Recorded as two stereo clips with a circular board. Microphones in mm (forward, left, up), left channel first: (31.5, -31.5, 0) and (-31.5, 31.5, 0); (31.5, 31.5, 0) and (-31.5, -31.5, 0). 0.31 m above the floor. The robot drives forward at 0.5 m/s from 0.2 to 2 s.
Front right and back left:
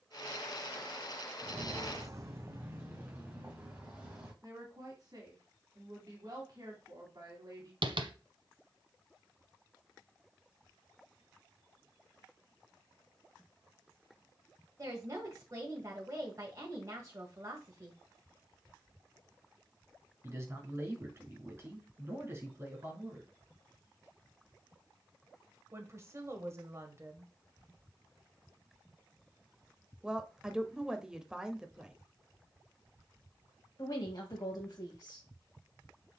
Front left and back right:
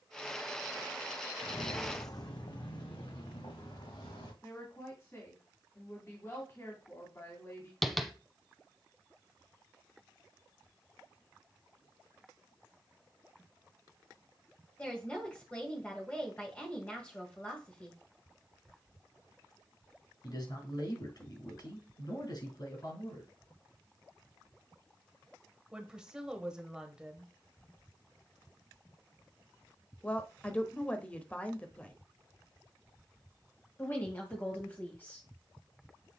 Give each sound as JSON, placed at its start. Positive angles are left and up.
{"t": 1.4, "sound": "footsteps", "azimuth_deg": 90, "distance_m": 0.6}
{"t": 4.4, "sound": "a woman speaking", "azimuth_deg": 95, "distance_m": 2.0}
{"t": 7.8, "sound": "tapping", "azimuth_deg": 135, "distance_m": 0.9}
{"t": 14.8, "sound": "a woman speaking", "azimuth_deg": 110, "distance_m": 1.7}
{"t": 20.2, "sound": "a man speaking", "azimuth_deg": 75, "distance_m": 4.0}
{"t": 25.7, "sound": "a woman speaking", "azimuth_deg": 150, "distance_m": 1.4}
{"t": 30.0, "sound": "a woman speaking", "azimuth_deg": 75, "distance_m": 0.9}
{"t": 33.8, "sound": "a woman speaking", "azimuth_deg": -15, "distance_m": 1.3}